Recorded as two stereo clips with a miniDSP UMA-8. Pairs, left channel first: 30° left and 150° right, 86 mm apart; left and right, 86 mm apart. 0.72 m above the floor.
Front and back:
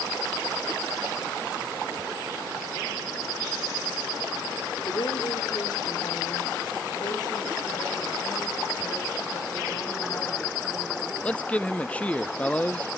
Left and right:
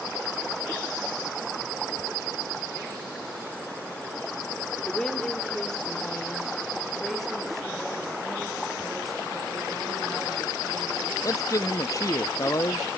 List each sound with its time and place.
4.9 s a woman speaking: 15° left, 2.5 m; by 11.1 s straight ahead, 6.5 m
11.2 s a man speaking: 95° left, 0.5 m